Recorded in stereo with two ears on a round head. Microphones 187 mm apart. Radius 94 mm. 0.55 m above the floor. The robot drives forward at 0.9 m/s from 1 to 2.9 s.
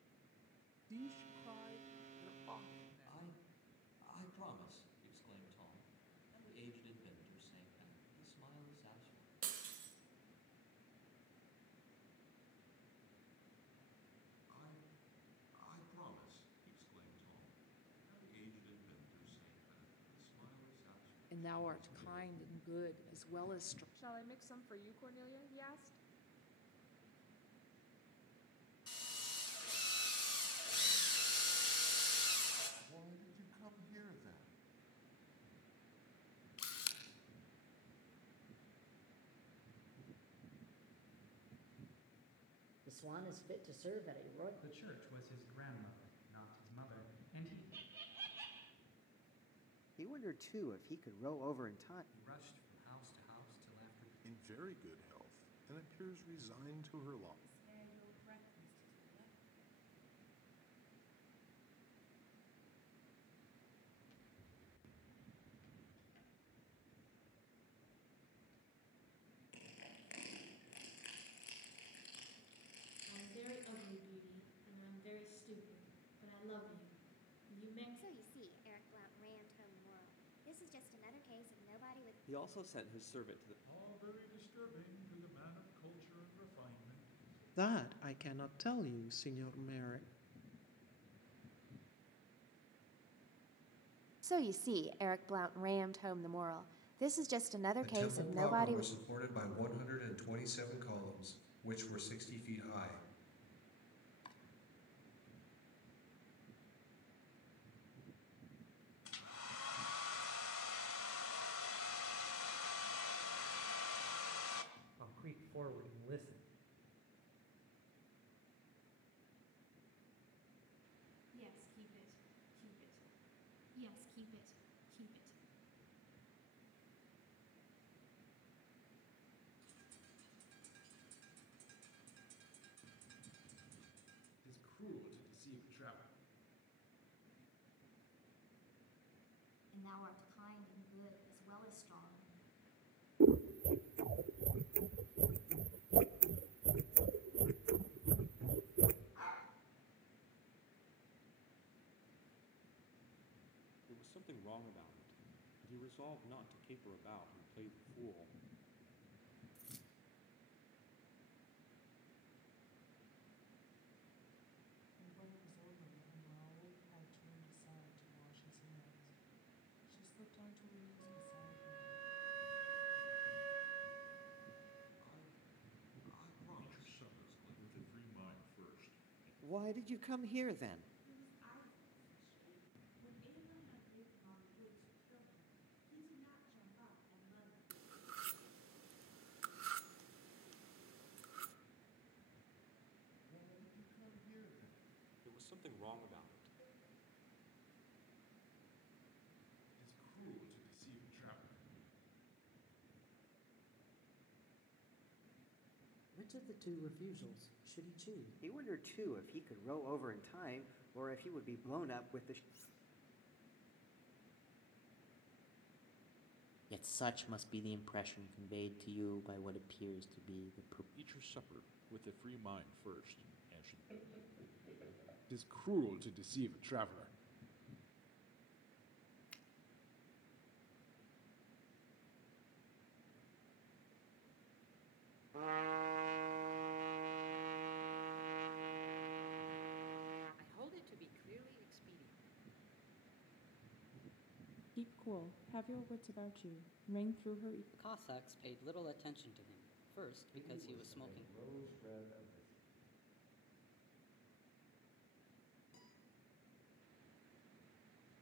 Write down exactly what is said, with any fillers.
See, she cried, they're off now. I, I promise, exclaimed Tom, and the aged inventor sank back with a smile of satisfaction. I, I promise, exclaimed Tom, and the aged inventor sank back with a smile of satisfaction. And thou art kind and good, as well as strong. Shall I make some for you, Cornelia? He asked. Why did you come here then? The swan is fit to serve at a royal. The church was his grandmother, not his mother, and he... He wondered, too, if he could row over in time. He rushed from house to house till after... In very good health, and appears resigned to her lot. Spare your breath, Mister Taylor. I'm very ugly, Beauty, and I'm very stupid, but I love you. You make... So you see, Eric Blount ran to the world. This is just another case of nobody with... He also sent his servant to the... All very disturbing to the man of culture and refinement. That I cannot tell you, Signor Merrick. So you see, Eric Blount rammed home the moral. This is just another the case of nobody... The temple was supported by one hundred twenty-seven columns, which were sixty feet high. I'll creep forward and listen. Yes, keep it. Keep it. Yes, keep it. Keep it. It is cruel to deceive a traveler. And thou art kind and good, as well as strong. There was something wrong about it, and he resolved not to caper about and play the fool. And when it was over, and Raoul had turned aside to wash his hands, she slipped onto her knees beside him. I, I promise your son is going to free mine first. Why did you come here then? There was something wrong about it. It is cruel to deceive a traveler. Which of the two refusals should he choose? He wondered, too, if he could row over in time, or if he would be blown up with the... Sh- Yet such must be the impression conveyed to you by what appears to be the... Pro- Eat your supper with a free mind first, answered. It is cruel to deceive a traveler. I hold it to be clearly expedient. Keep cool. Have your wits about you. Ring through her... The Cossacks paid little attention to him. First, because he was smoking.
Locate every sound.
0.9 s a woman speaking: 15° right (ahead or behind), 0.6 m; by 3.2 s 5° right (ahead or behind), 1.9 m
3.1 s a man speaking: 30° left (ahead or behind), 4 m
9.4 s breaking glass: 40° right (ahead or behind), 4.5 m
14.5 s a man speaking: 60° left (ahead or behind), 5 m
21.3 s a woman speaking: 45° left (ahead or behind), 0.9 m
23.9 s a woman speaking: 15° left (ahead or behind), 1.0 m
28.9 s a drill: 20° left (ahead or behind), 8 m
32.8 s a man speaking: 15° right (ahead or behind), 3 m
36.6 s a camera shutter: 70° left (ahead or behind), 3.5 m
42.9 s a man speaking: 40° right (ahead or behind), 1.6 m
44.6 s a man speaking: 70° left (ahead or behind), 3 m
47.7 s laughter: 15° right (ahead or behind), 1.9 m
50.0 s a man speaking: 15° left (ahead or behind), 0.6 m
52.1 s a man speaking: 60° left (ahead or behind), 3 m
54.2 s a man speaking: 10° right (ahead or behind), 1.1 m
57.5 s a woman speaking: 40° right (ahead or behind), 4 m
63.9 s running footsteps: 35° left (ahead or behind), 8.5 m; by 69.2 s 50° left (ahead or behind), 6.5 m
69.5 s crushing: 60° left (ahead or behind), 8.5 m
73.1 s a woman speaking: 30° left (ahead or behind), 7 m
78.0 s a woman speaking: 40° left (ahead or behind), 1.3 m
82.3 s a man speaking: 35° left (ahead or behind), 1.1 m
83.6 s a man speaking: 70° left (ahead or behind), 3 m
87.6 s a woman speaking: 40° left (ahead or behind), 0.8 m
94.2 s a woman speaking: 15° right (ahead or behind), 0.7 m
97.8 s a man speaking: 55° left (ahead or behind), 4 m
104.2 s chopping: 25° left (ahead or behind), 1.6 m
109.0 s a hair dryer: 70° left (ahead or behind), 2 m
115.0 s a man speaking: 50° right (ahead or behind), 1.9 m
121.3 s a woman speaking: 30° right (ahead or behind), 4.5 m
123.8 s a woman speaking: 65° right (ahead or behind), 7 m
129.6 s a bird: 65° right (ahead or behind), 4.5 m
134.4 s a man speaking: 55° left (ahead or behind), 6 m
139.7 s a woman speaking: 80° left, 4 m
143.2 s scissors: 50° right (ahead or behind), 0.5 m
149.2 s a dog barking: 80° left, 8.5 m
153.9 s a man speaking: 35° left (ahead or behind), 1.2 m
159.6 s keys jangling: centre (ahead or behind), 1.7 m
165.0 s a woman speaking: 25° left (ahead or behind), 4.5 m
171.0 s a flute: 70° right (ahead or behind), 2.5 m
175.0 s a man speaking: 30° left (ahead or behind), 4.5 m
176.6 s a man speaking: 45° left (ahead or behind), 4.5 m
179.4 s a man speaking: 30° right (ahead or behind), 0.7 m
181.1 s a woman speaking: 75° left (ahead or behind), 9 m
187.7 s cutlery clinking: 65° right (ahead or behind), 0.8 m
193.2 s a man speaking: 40° left (ahead or behind), 3.5 m
195.2 s a man speaking: 30° right (ahead or behind), 1.8 m
196.6 s a cowbell: 45° left (ahead or behind), 2 m
199.8 s a man speaking: 70° left (ahead or behind), 4.5 m
206.1 s a man speaking: 20° left (ahead or behind), 1.7 m
208.4 s a man speaking: 10° left (ahead or behind), 1.5 m
212.5 s cutlery clinking: 10° left (ahead or behind), 3.5 m
216.7 s a man speaking: 25° left (ahead or behind), 1.0 m
220.9 s a man speaking: 25° right (ahead or behind), 0.8 m
223.9 s laughter: centre (ahead or behind), 4 m
225.3 s a man speaking: 25° right (ahead or behind), 0.7 m
229.3 s a finger snap: 5° left (ahead or behind), 1.2 m
235.3 s a trumpet: 35° right (ahead or behind), 0.6 m
240.4 s a man speaking: 45° right (ahead or behind), 1.9 m
244.8 s a woman speaking: 25° left (ahead or behind), 0.7 m
247.7 s a man speaking: 25° left (ahead or behind), 1.0 m
250.2 s a man speaking: 15° left (ahead or behind), 4.5 m
255.7 s a guitar: 80° left, 10 m